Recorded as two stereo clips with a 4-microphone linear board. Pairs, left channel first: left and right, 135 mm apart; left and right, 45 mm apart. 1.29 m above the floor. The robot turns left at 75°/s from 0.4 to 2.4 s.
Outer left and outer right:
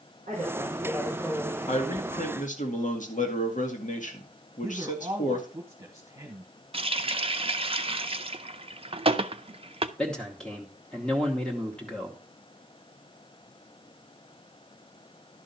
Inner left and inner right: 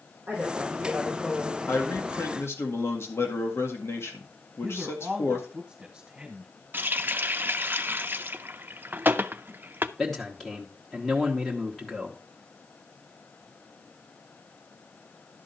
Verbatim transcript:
I reprint Mister Malone's letter of resignation, which These sets forth... footsteps tend. Bedtime came, and no one made a move to go.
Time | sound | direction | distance
0.3 | a woman speaking | 100° right | 4.5 m
1.7 | a man speaking | 125° left | 1.9 m
4.6 | a man speaking | 25° right (ahead or behind) | 1.9 m
6.7 | a running tap | 45° right (ahead or behind) | 0.5 m
10.0 | a man speaking | 5° left (ahead or behind) | 1.1 m